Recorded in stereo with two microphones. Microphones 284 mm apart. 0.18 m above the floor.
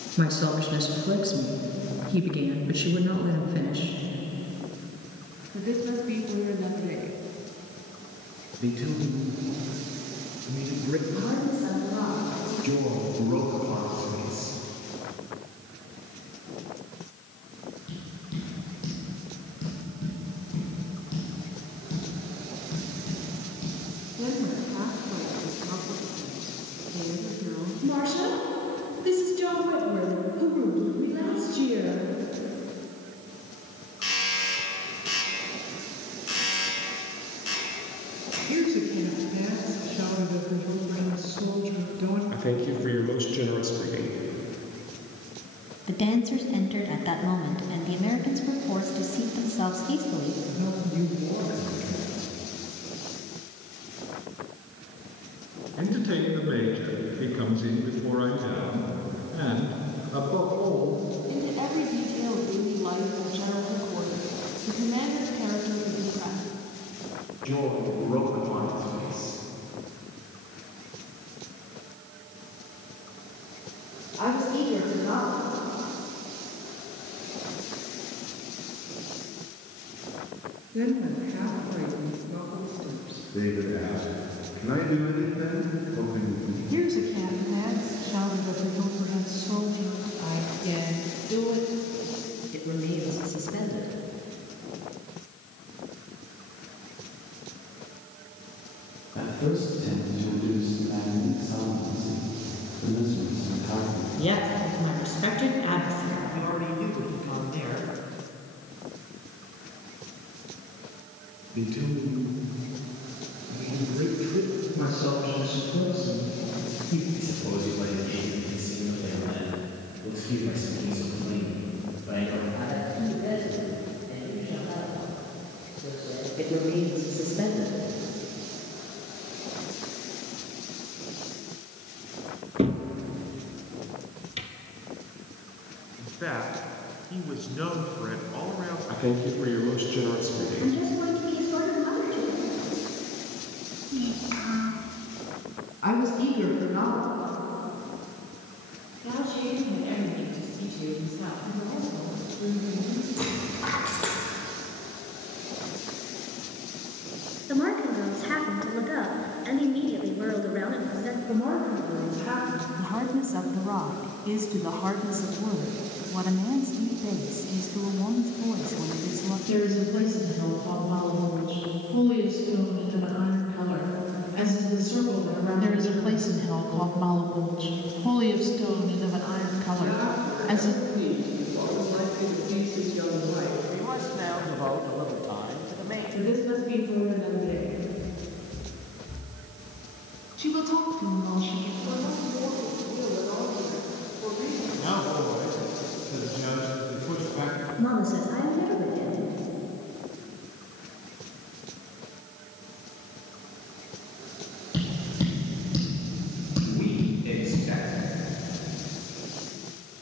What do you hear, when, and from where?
0.2 s a woman speaking: 40° right (ahead or behind), 1.6 m
5.5 s a woman speaking: 35° right (ahead or behind), 1.2 m
8.6 s a man speaking: 40° right (ahead or behind), 3 m
11.1 s a woman speaking: 75° left (ahead or behind), 5 m
12.6 s a man speaking: 70° right (ahead or behind), 3 m
17.9 s tapping: 75° left (ahead or behind), 5 m
24.2 s a woman speaking: 15° right (ahead or behind), 2 m
27.8 s a woman speaking: 45° right (ahead or behind), 3 m
34.0 s a doorbell: 55° left (ahead or behind), 2.5 m
38.5 s a woman speaking: 70° right (ahead or behind), 2.5 m
42.3 s a man speaking: 30° left (ahead or behind), 2.0 m
45.9 s a woman speaking: 25° left (ahead or behind), 1.1 m
50.5 s a man speaking: 35° right (ahead or behind), 2.0 m
55.8 s a man speaking: 50° right (ahead or behind), 2 m
61.3 s a woman speaking: 20° right (ahead or behind), 1.5 m
67.5 s a man speaking: 25° left (ahead or behind), 5 m
74.2 s a woman speaking: 10° left (ahead or behind), 5 m
80.7 s a woman speaking: 40° right (ahead or behind), 3 m
83.3 s a man speaking: 15° left (ahead or behind), 3.5 m
86.7 s a woman speaking: 15° right (ahead or behind), 1.3 m
90.2 s a woman speaking: 20° left (ahead or behind), 3 m
92.5 s a man speaking: 40° left (ahead or behind), 1.8 m
99.2 s a man speaking: 30° left (ahead or behind), 5.5 m
104.2 s a woman speaking: 25° left (ahead or behind), 2 m
106.3 s a man speaking: 30° left (ahead or behind), 1.9 m
111.5 s a man speaking: 70° right (ahead or behind), 2.5 m
114.8 s a woman speaking: 70° left (ahead or behind), 2.5 m
117.1 s a man speaking: 30° left (ahead or behind), 4.5 m
122.5 s a man speaking: 30° left (ahead or behind), 4 m
126.4 s a man speaking: 5° left (ahead or behind), 3.5 m
132.6 s a cupboard door: 25° right (ahead or behind), 0.8 m
136.0 s a man speaking: centre (ahead or behind), 1.8 m
138.9 s a man speaking: 10° left (ahead or behind), 2.5 m
140.6 s a woman speaking: 20° left (ahead or behind), 3 m
143.9 s a child speaking: 50° right (ahead or behind), 1.1 m
145.8 s a woman speaking: 40° left (ahead or behind), 1.5 m
149.0 s a woman speaking: 50° left (ahead or behind), 5 m
151.4 s a woman speaking: 65° left (ahead or behind), 5.5 m
153.2 s a dropped coin: 5° left (ahead or behind), 3 m
157.5 s a woman speaking: centre (ahead or behind), 2 m
161.3 s a woman speaking: centre (ahead or behind), 3.5 m
162.8 s a woman speaking: 10° right (ahead or behind), 1.1 m
169.5 s a woman speaking: 70° left (ahead or behind), 4 m
175.6 s a woman speaking: 5° left (ahead or behind), 1.6 m
179.8 s a woman speaking: 60° right (ahead or behind), 2.5 m
183.7 s a man speaking: 10° right (ahead or behind), 1.1 m
186.1 s a woman speaking: 75° left (ahead or behind), 3.5 m
187.5 s footsteps: 50° left (ahead or behind), 2 m; by 189.3 s 20° left (ahead or behind), 2 m
190.4 s a woman speaking: 40° left (ahead or behind), 1.8 m
191.8 s a woman speaking: 10° left (ahead or behind), 5.5 m
194.8 s a man speaking: 25° left (ahead or behind), 1.6 m
197.8 s a woman speaking: 50° left (ahead or behind), 3 m
204.7 s tapping: 10° left (ahead or behind), 4.5 m
206.6 s a man speaking: 65° left (ahead or behind), 4.5 m